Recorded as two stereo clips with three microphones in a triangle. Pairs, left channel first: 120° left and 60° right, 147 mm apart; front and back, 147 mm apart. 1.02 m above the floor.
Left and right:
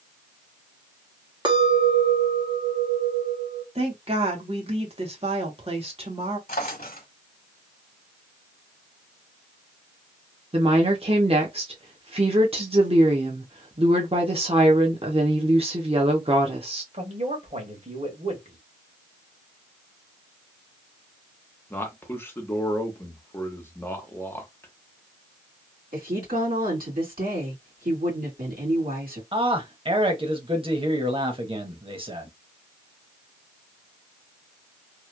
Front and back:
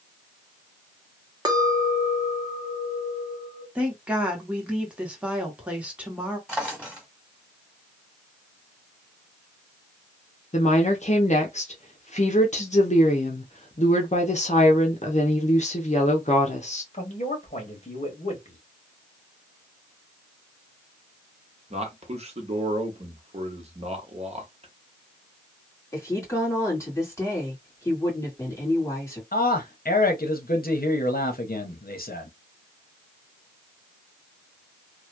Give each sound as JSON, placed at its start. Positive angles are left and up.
{"t": 1.4, "sound": "a clink", "azimuth_deg": -120, "distance_m": 0.9}
{"t": 3.8, "sound": "a woman speaking", "azimuth_deg": -100, "distance_m": 1.1}
{"t": 6.5, "sound": "a drawer", "azimuth_deg": 100, "distance_m": 1.1}
{"t": 10.5, "sound": "a woman speaking", "azimuth_deg": -20, "distance_m": 0.8}
{"t": 16.9, "sound": "a man speaking", "azimuth_deg": -30, "distance_m": 1.4}
{"t": 21.7, "sound": "a man speaking", "azimuth_deg": -170, "distance_m": 1.1}
{"t": 25.9, "sound": "a woman speaking", "azimuth_deg": -70, "distance_m": 1.8}
{"t": 29.3, "sound": "a man speaking", "azimuth_deg": -10, "distance_m": 0.9}